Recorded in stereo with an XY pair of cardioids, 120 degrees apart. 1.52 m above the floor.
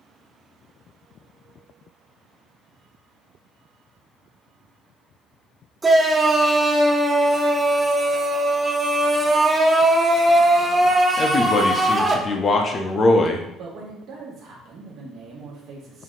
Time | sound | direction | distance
5.8 | a shout | 20° right | 0.9 m
11.2 | a man speaking | 35° left | 0.7 m
13.6 | a man speaking | 55° right | 0.8 m